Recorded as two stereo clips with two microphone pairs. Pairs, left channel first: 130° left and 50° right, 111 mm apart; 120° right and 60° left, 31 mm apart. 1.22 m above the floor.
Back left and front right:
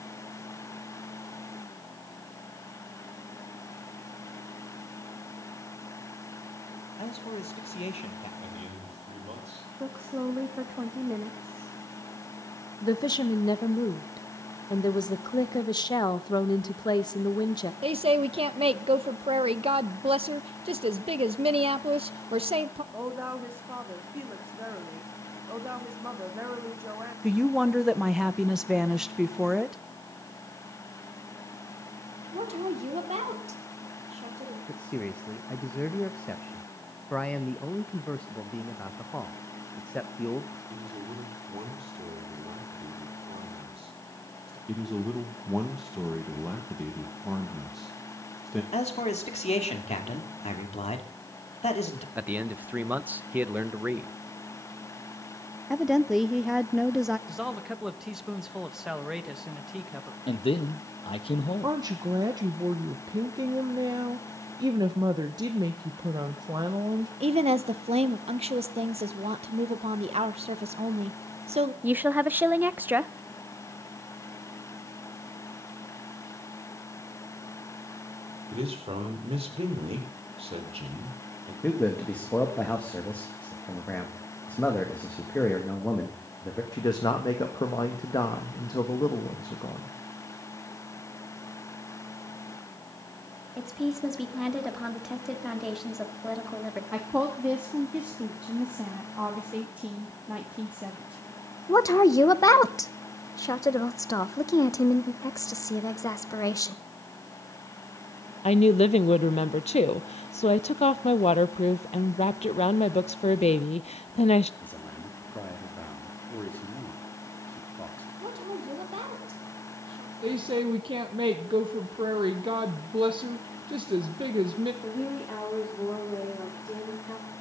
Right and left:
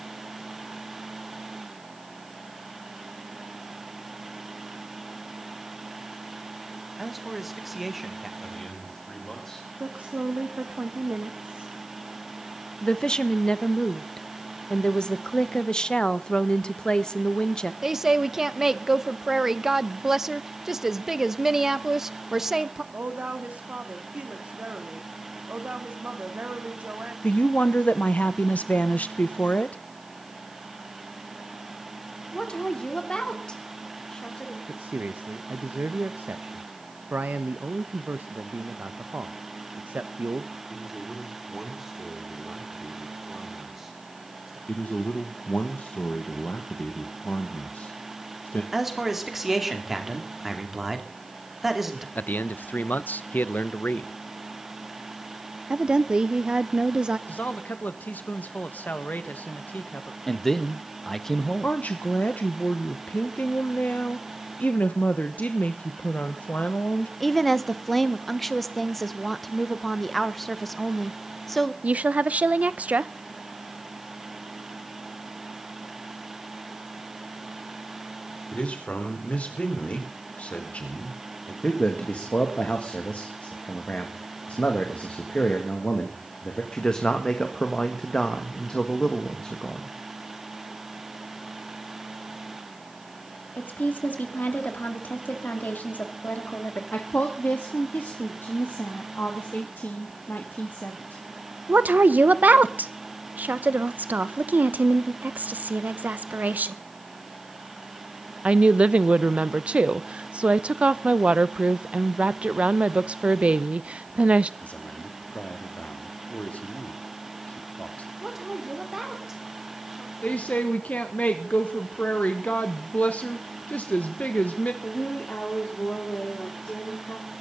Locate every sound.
7.0 s a man speaking: 145° left, 1.7 m
8.4 s a man speaking: 40° right, 6 m
9.8 s a woman speaking: 20° left, 1.5 m
12.8 s a woman speaking: straight behind, 1.0 m
17.8 s a woman speaking: 20° right, 0.8 m
22.9 s a woman speaking: 20° left, 2 m
27.2 s a woman speaking: 135° right, 1.0 m
32.3 s a woman speaking: 60° right, 3 m
34.7 s a man speaking: 50° left, 0.9 m
40.7 s a man speaking: 20° right, 4 m
44.7 s a man speaking: 140° right, 1.7 m
48.7 s a man speaking: 140° left, 2.5 m
52.1 s a man speaking: 125° right, 0.7 m
55.7 s a woman speaking: 30° left, 0.6 m
57.3 s a man speaking: 135° right, 1.5 m
60.3 s a man speaking: 165° left, 1.0 m
61.6 s a woman speaking: 100° right, 1.1 m
67.2 s a woman speaking: 40° right, 1.0 m
71.8 s a woman speaking: 20° left, 0.6 m
78.5 s a man speaking: 80° right, 4 m
81.6 s a man speaking: 155° right, 2 m
86.7 s a man speaking: straight behind, 1.6 m
93.6 s a woman speaking: 140° right, 2.5 m
96.9 s a woman speaking: 130° right, 1.7 m
101.7 s a woman speaking: 70° left, 0.9 m
108.5 s a woman speaking: 110° left, 0.7 m
114.6 s a man speaking: 160° right, 2.5 m
118.2 s a woman speaking: 20° right, 4 m
120.2 s a woman speaking: 90° right, 1.3 m
124.8 s a woman speaking: 145° right, 3.5 m